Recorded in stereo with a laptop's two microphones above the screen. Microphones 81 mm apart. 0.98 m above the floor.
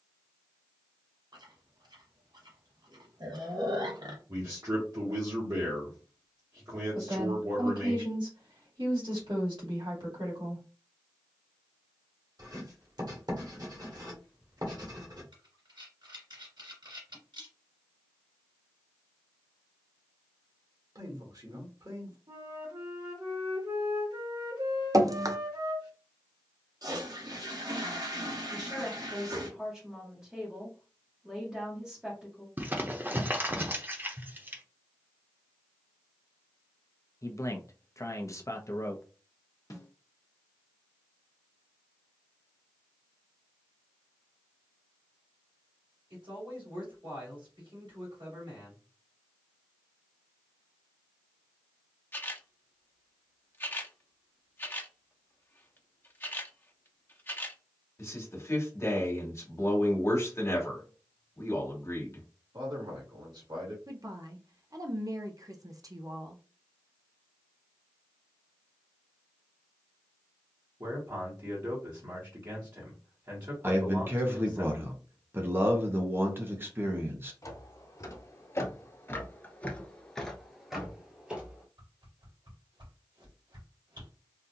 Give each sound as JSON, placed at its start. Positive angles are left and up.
{"t": 1.3, "sound": "chewing", "side_deg": -60, "distance_m": 0.9}
{"t": 4.3, "sound": "a man speaking", "side_deg": -45, "distance_m": 1.4}
{"t": 7.0, "sound": "a woman speaking", "side_deg": -75, "distance_m": 2.0}
{"t": 12.4, "sound": "writing", "side_deg": -60, "distance_m": 1.5}
{"t": 15.3, "sound": "breathing", "side_deg": -65, "distance_m": 2.5}
{"t": 20.9, "sound": "a man speaking", "side_deg": -50, "distance_m": 1.8}
{"t": 22.3, "sound": "a flute", "side_deg": -65, "distance_m": 2.0}
{"t": 24.9, "sound": "dripping", "side_deg": -45, "distance_m": 0.5}
{"t": 26.8, "sound": "a toilet flushing", "side_deg": -55, "distance_m": 0.8}
{"t": 28.5, "sound": "a woman speaking", "side_deg": -5, "distance_m": 1.0}
{"t": 32.6, "sound": "crumpling", "side_deg": -25, "distance_m": 0.6}
{"t": 37.2, "sound": "a man speaking", "side_deg": 40, "distance_m": 0.7}
{"t": 39.7, "sound": "a snare drum", "side_deg": 45, "distance_m": 1.0}
{"t": 46.1, "sound": "a man speaking", "side_deg": -75, "distance_m": 2.5}
{"t": 52.1, "sound": "a camera shutter", "side_deg": 25, "distance_m": 0.7}
{"t": 58.0, "sound": "a man speaking", "side_deg": 35, "distance_m": 1.5}
{"t": 62.5, "sound": "a man speaking", "side_deg": -60, "distance_m": 2.0}
{"t": 63.9, "sound": "a woman speaking", "side_deg": -45, "distance_m": 0.6}
{"t": 70.8, "sound": "a man speaking", "side_deg": -50, "distance_m": 1.7}
{"t": 73.6, "sound": "a man speaking", "side_deg": -25, "distance_m": 0.8}
{"t": 77.4, "sound": "footsteps", "side_deg": 40, "distance_m": 1.6}
{"t": 81.8, "sound": "a whoosh", "side_deg": -70, "distance_m": 2.5}